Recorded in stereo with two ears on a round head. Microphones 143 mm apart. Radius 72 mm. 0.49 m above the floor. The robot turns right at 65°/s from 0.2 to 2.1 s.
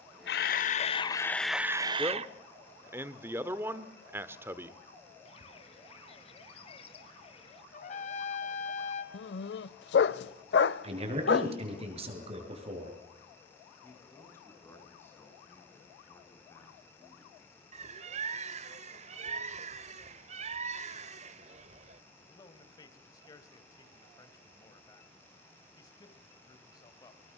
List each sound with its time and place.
0.3 s a camera shutter: 100° left, 0.9 m; by 2.3 s 140° right, 0.9 m
2.0 s a man speaking: 20° right (ahead or behind), 1.1 m; by 4.8 s 15° right (ahead or behind), 1.1 m
5.2 s a bird: 35° left (ahead or behind), 3 m
7.7 s a trumpet: 45° left (ahead or behind), 2.5 m
9.1 s a dog barking: 75° left (ahead or behind), 0.6 m
10.8 s a woman speaking: 40° right (ahead or behind), 7 m
13.8 s a man speaking: 15° left (ahead or behind), 5.5 m
17.7 s a bird: 45° right (ahead or behind), 1.1 m
22.2 s a man speaking: 25° left (ahead or behind), 2 m